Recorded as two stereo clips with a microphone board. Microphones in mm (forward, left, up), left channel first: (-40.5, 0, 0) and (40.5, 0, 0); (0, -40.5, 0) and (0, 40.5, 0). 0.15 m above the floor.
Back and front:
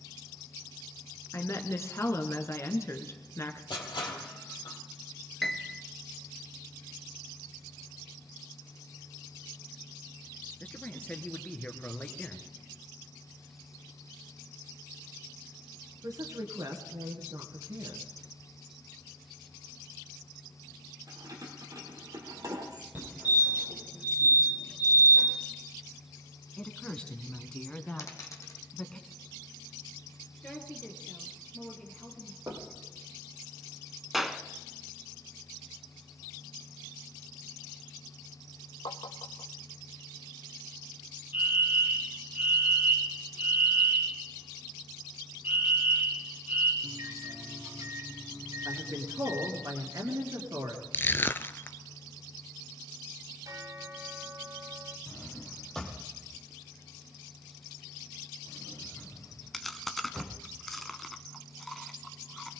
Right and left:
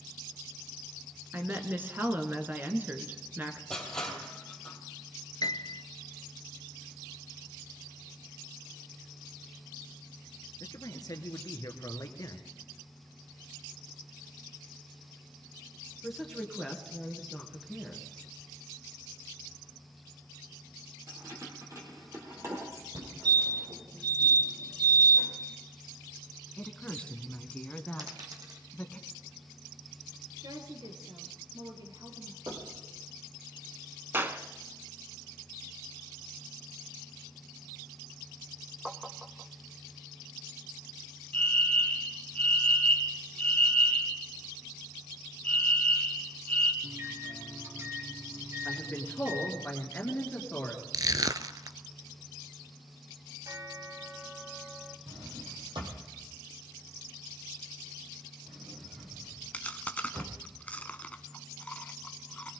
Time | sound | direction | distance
1.3 | a woman speaking | 145° left | 1.5 m
3.7 | crushing | 175° right | 3 m
5.4 | a piano | 95° right | 0.7 m
10.6 | a man speaking | 110° right | 2.0 m
16.0 | a woman speaking | 5° left | 2.5 m
21.1 | keys jangling | 40° left | 4 m
22.9 | a fire alarm | 65° left | 7 m
26.6 | a woman speaking | 130° right | 1.1 m
28.0 | a dropped coin | 130° left | 2.5 m
30.4 | a woman speaking | 105° left | 3 m
32.5 | knocking | 50° left | 4 m
34.1 | a clap | 85° left | 0.9 m
38.9 | tapping | 175° left | 0.7 m
41.3 | a fire alarm | 40° right | 2.5 m
46.8 | a microwave | 40° left | 2.5 m
48.6 | a man speaking | 20° right | 3 m
50.9 | crushing | 120° left | 0.6 m
53.5 | a bell | 45° left | 1.0 m
55.1 | a drawer | 95° left | 3.5 m
59.5 | chewing | 95° right | 0.7 m